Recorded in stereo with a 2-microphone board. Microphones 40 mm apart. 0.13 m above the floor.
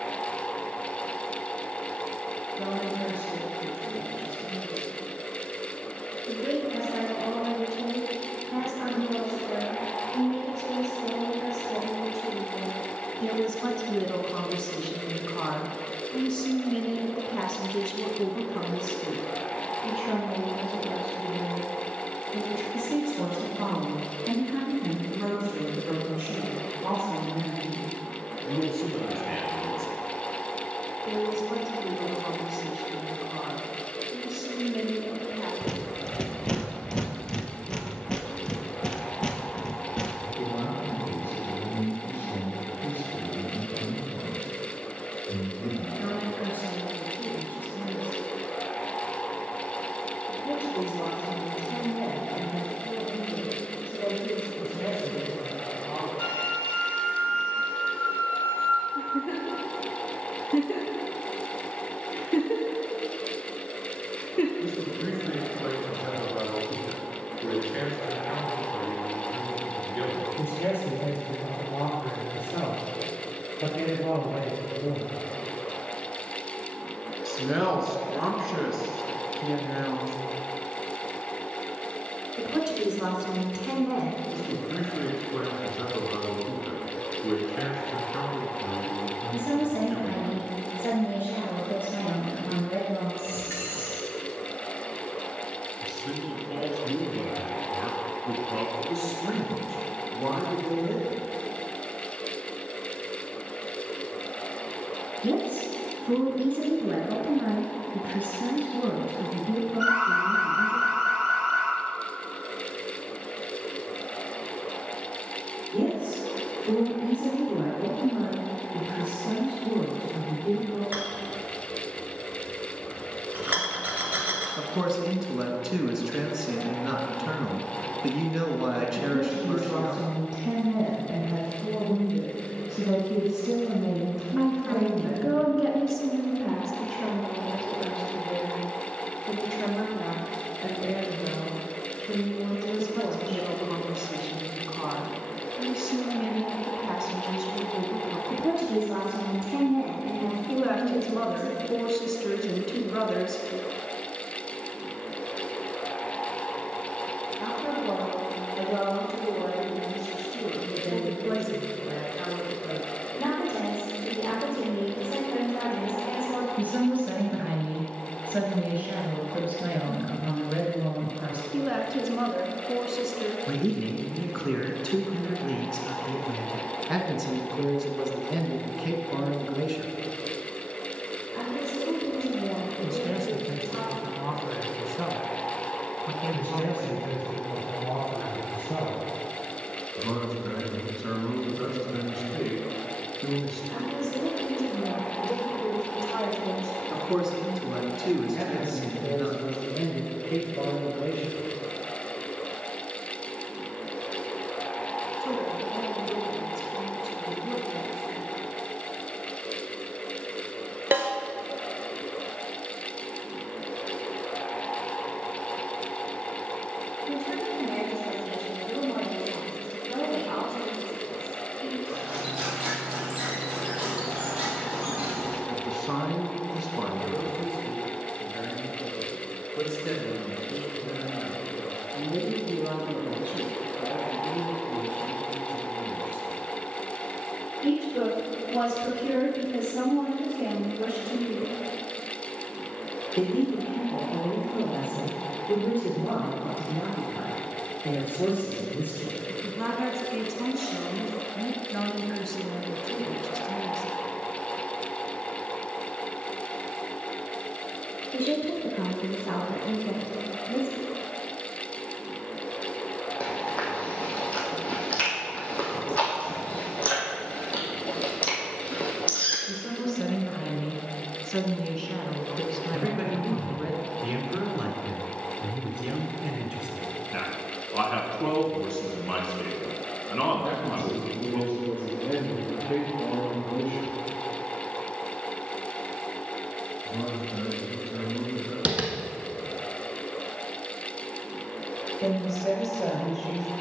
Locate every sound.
2.5 s a woman speaking: 45° right (ahead or behind), 2.0 m; by 5.0 s 35° right (ahead or behind), 3 m
6.3 s a woman speaking: centre (ahead or behind), 3 m
13.2 s a woman speaking: 15° left (ahead or behind), 1.3 m
19.8 s a woman speaking: 10° right (ahead or behind), 3.5 m
22.7 s a woman speaking: 25° right (ahead or behind), 1.7 m
28.4 s a man speaking: 10° left (ahead or behind), 1.9 m
31.1 s a woman speaking: 5° right (ahead or behind), 1.6 m
35.6 s a rattle: 20° left (ahead or behind), 0.8 m
40.2 s a man speaking: 55° left (ahead or behind), 3.5 m
46.0 s a woman speaking: 50° left (ahead or behind), 2 m
50.3 s a woman speaking: 65° left (ahead or behind), 2.5 m
54.6 s a man speaking: centre (ahead or behind), 3.5 m
56.2 s a flute: 55° left (ahead or behind), 2.5 m
59.0 s a giggle: 40° left (ahead or behind), 1.1 m
64.6 s a man speaking: 15° left (ahead or behind), 2.5 m
70.4 s a man speaking: 70° left (ahead or behind), 3 m
77.2 s a woman speaking: 10° right (ahead or behind), 1.4 m
82.4 s a woman speaking: 15° right (ahead or behind), 1.6 m
84.3 s a man speaking: 15° left (ahead or behind), 1.8 m
89.3 s a woman speaking: 60° left (ahead or behind), 3 m
93.2 s a dropped coin: 75° left (ahead or behind), 2 m
95.8 s a man speaking: 5° right (ahead or behind), 1.2 m
98.8 s a man speaking: centre (ahead or behind), 3.5 m
105.2 s a woman speaking: 45° right (ahead or behind), 1.7 m
109.8 s an alarm: 5° right (ahead or behind), 2.5 m
115.7 s a woman speaking: 25° right (ahead or behind), 3.5 m
120.9 s a rattle: 50° right (ahead or behind), 1.4 m
124.6 s a man speaking: 15° right (ahead or behind), 1.2 m
129.0 s a woman speaking: 10° right (ahead or behind), 1.7 m
134.4 s a woman speaking: centre (ahead or behind), 1.8 m
136.8 s a woman speaking: 10° left (ahead or behind), 1.7 m
142.5 s a woman speaking: 20° right (ahead or behind), 1.3 m
148.3 s a woman speaking: 25° right (ahead or behind), 2.5 m
150.5 s a woman speaking: 10° left (ahead or behind), 1.1 m
157.4 s a woman speaking: 5° left (ahead or behind), 3 m
160.6 s a woman speaking: centre (ahead or behind), 2.5 m
163.1 s a woman speaking: 65° left (ahead or behind), 3.5 m
166.6 s a woman speaking: 35° right (ahead or behind), 1.5 m
171.5 s a woman speaking: 15° right (ahead or behind), 1.1 m
173.5 s a man speaking: 20° left (ahead or behind), 1.4 m
176.9 s a man speaking: 10° right (ahead or behind), 1.1 m
181.3 s a woman speaking: 15° left (ahead or behind), 3 m
182.8 s a man speaking: centre (ahead or behind), 1.0 m
186.3 s a man speaking: 40° left (ahead or behind), 3 m
190.0 s a man speaking: centre (ahead or behind), 1.5 m
193.7 s a woman speaking: 15° left (ahead or behind), 2.5 m
196.9 s a man speaking: 10° right (ahead or behind), 1.4 m
198.3 s a man speaking: 40° left (ahead or behind), 3 m
205.2 s a woman speaking: centre (ahead or behind), 1.6 m
210.9 s a snare drum: 55° right (ahead or behind), 1.1 m
217.1 s a woman speaking: 20° left (ahead or behind), 3.5 m
221.8 s cutlery clinking: 25° right (ahead or behind), 3 m
225.5 s a man speaking: 5° right (ahead or behind), 1.2 m
227.0 s a man speaking: 20° left (ahead or behind), 1.7 m
231.9 s a woman speaking: 40° right (ahead or behind), 2.5 m
237.6 s a woman speaking: 25° right (ahead or behind), 3 m
243.2 s a man speaking: 50° left (ahead or behind), 2.5 m
249.3 s a woman speaking: 5° right (ahead or behind), 1.3 m
251.7 s a woman speaking: 15° left (ahead or behind), 1.1 m
258.1 s a woman speaking: 60° left (ahead or behind), 2 m
263.2 s chewing: 35° left (ahead or behind), 1.6 m
269.5 s a woman speaking: 15° left (ahead or behind), 1.3 m
272.7 s a man speaking: 20° right (ahead or behind), 1.3 m
277.1 s a man speaking: 20° left (ahead or behind), 1.6 m
280.4 s a man speaking: 40° left (ahead or behind), 3 m
286.9 s a man speaking: 5° right (ahead or behind), 2 m
288.6 s tapping: 30° right (ahead or behind), 1.2 m
292.0 s a woman speaking: 10° left (ahead or behind), 2.5 m